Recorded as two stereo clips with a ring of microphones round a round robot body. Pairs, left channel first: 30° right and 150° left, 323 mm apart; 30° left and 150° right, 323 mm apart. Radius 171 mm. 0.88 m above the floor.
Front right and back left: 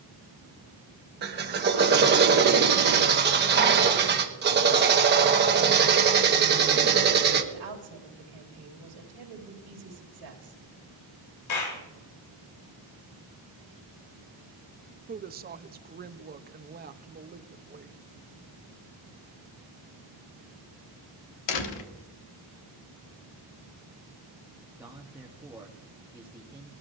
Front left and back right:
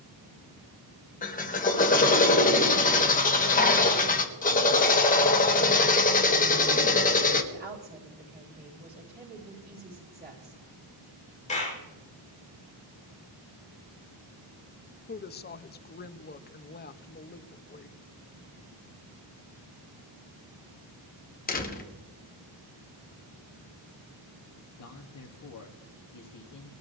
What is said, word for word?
The outset of the campaign was attended with easy success. Hoda saw his grim look and laughed malignantly. God, therefore, is the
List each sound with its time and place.
1.2 s a drill: 95° left, 1.4 m
7.5 s a woman speaking: 145° left, 3.5 m
11.5 s a clap: 40° right, 4 m
15.1 s a woman speaking: 90° left, 0.7 m
21.5 s a door slam: 35° right, 1.3 m
24.8 s a man speaking: 65° left, 1.2 m